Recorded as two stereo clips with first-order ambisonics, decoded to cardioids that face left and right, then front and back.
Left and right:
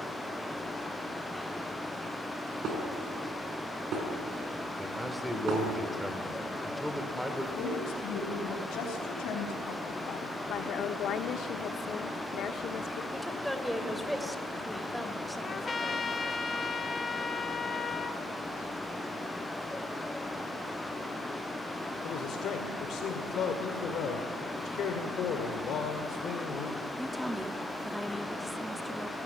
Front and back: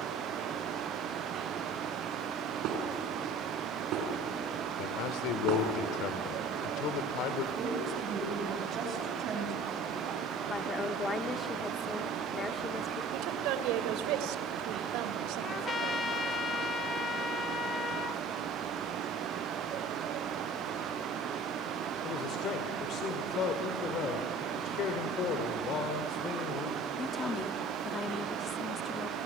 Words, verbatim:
As they rode they trembled, until the tide would close. By her own blindness she had seen, now she must be picked up Don Diego's wrist, and he felt himself. It was a strength which seemed to flow with the road, which carried him forward in a long, swinging loop. You tell me that I am able to see Mister Roper.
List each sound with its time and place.
2.6 s dishes clattering: 145° right, 4.5 m
4.8 s a man speaking: straight ahead, 1.9 m
7.5 s a woman speaking: 125° left, 3.5 m
10.5 s a woman speaking: 65° left, 1.2 m
13.1 s a woman speaking: straight behind, 1.8 m
15.4 s a trumpet: 40° left, 0.9 m
22.0 s a man speaking: 45° left, 2.5 m
27.0 s a woman speaking: 5° right, 0.9 m